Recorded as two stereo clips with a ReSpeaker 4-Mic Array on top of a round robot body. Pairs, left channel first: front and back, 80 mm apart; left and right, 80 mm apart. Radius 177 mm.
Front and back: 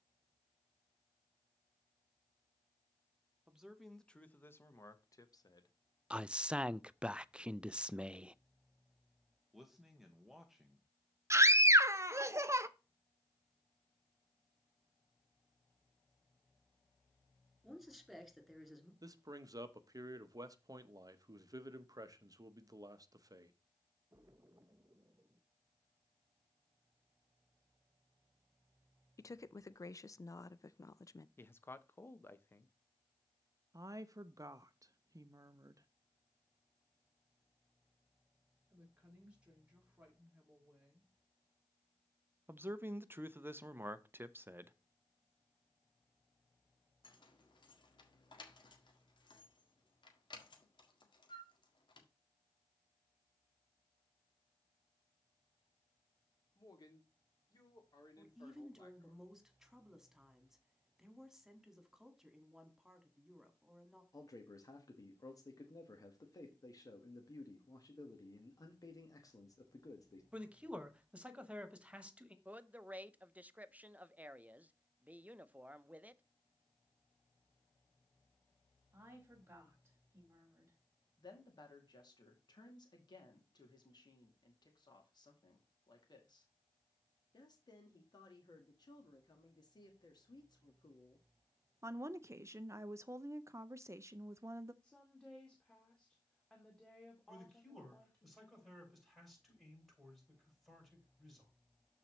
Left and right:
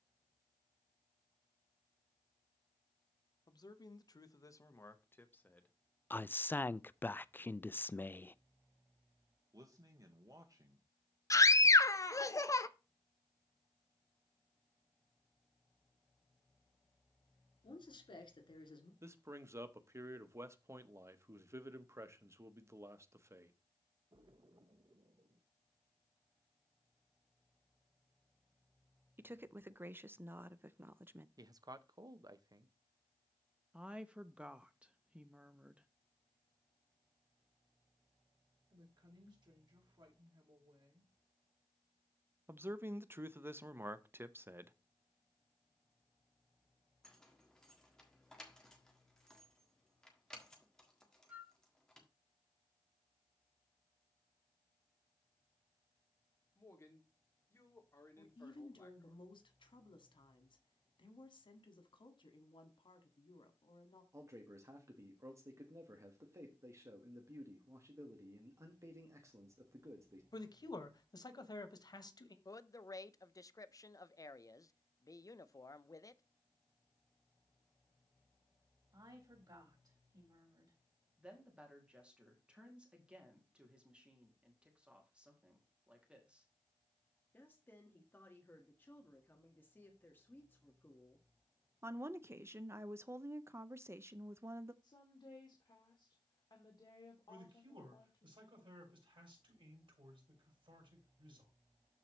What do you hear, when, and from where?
3.5 s a man speaking: 105° left, 1.1 m; by 5.7 s 20° left, 1.5 m
6.1 s a man speaking: 120° left, 0.5 m
9.5 s a man speaking: 95° right, 1.4 m
11.3 s a scream: 135° left, 0.9 m
17.6 s a man speaking: 90° left, 2.5 m
19.0 s a man speaking: 140° right, 0.9 m
24.1 s a splash: 125° right, 0.7 m
29.2 s a woman speaking: 30° right, 0.5 m
31.4 s a man speaking: 55° right, 0.7 m
33.7 s a woman speaking: 160° right, 0.7 m
38.7 s a woman speaking: 105° right, 3 m
42.5 s a man speaking: 135° right, 0.8 m
47.0 s keys jangling: 10° left, 1.6 m
51.3 s a flute: 15° right, 1.5 m
56.5 s a man speaking: 35° left, 2 m
58.2 s a woman speaking: 95° left, 1.8 m
64.1 s a man speaking: 40° right, 1.4 m
70.3 s a man speaking: 110° left, 1.4 m
72.5 s a man speaking: 115° left, 0.8 m
78.9 s a woman speaking: 120° right, 3.5 m
81.2 s a woman speaking: 15° right, 2.5 m
87.3 s a woman speaking: 25° left, 1.6 m
91.8 s a woman speaking: 135° right, 0.6 m
94.8 s a woman speaking: 80° left, 1.8 m
97.3 s a man speaking: 90° right, 6 m